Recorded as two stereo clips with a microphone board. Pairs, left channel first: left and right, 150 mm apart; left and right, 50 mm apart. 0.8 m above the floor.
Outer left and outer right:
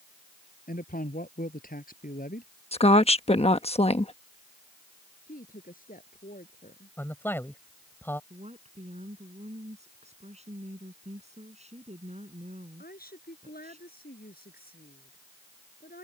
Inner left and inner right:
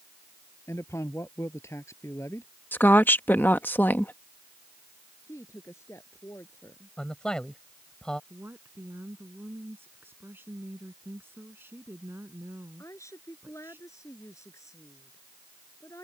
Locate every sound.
0.7 s a man speaking: 65° left (ahead or behind)
2.7 s a woman speaking: 40° left (ahead or behind)
5.3 s a woman speaking: 65° left (ahead or behind)
7.0 s a man speaking: 15° left (ahead or behind)
8.3 s a woman speaking: 45° right (ahead or behind)
12.8 s a woman speaking: 80° left